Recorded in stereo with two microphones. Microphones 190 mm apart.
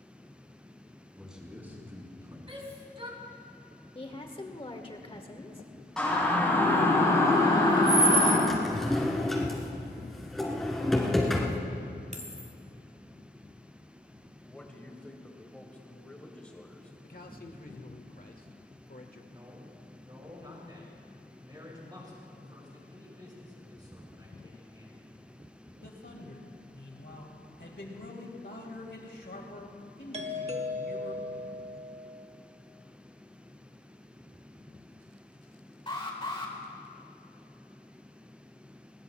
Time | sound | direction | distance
1.1 | a man speaking | centre (ahead or behind) | 4 m
2.5 | a shout | 30° right (ahead or behind) | 3.5 m
4.0 | a woman speaking | 30° left (ahead or behind) | 1.4 m
6.0 | a siren | 5° left (ahead or behind) | 6 m
8.5 | a drawer | centre (ahead or behind) | 2.5 m
12.1 | a dropped coin | 40° right (ahead or behind) | 1.5 m
14.4 | a man speaking | 5° left (ahead or behind) | 2 m
17.0 | a man speaking | 50° left (ahead or behind) | 1.3 m
19.3 | a man speaking | 20° right (ahead or behind) | 6 m
25.8 | a man speaking | 70° left (ahead or behind) | 2.5 m
30.1 | a doorbell | 35° right (ahead or behind) | 1.3 m
35.9 | an alarm | 25° left (ahead or behind) | 2.5 m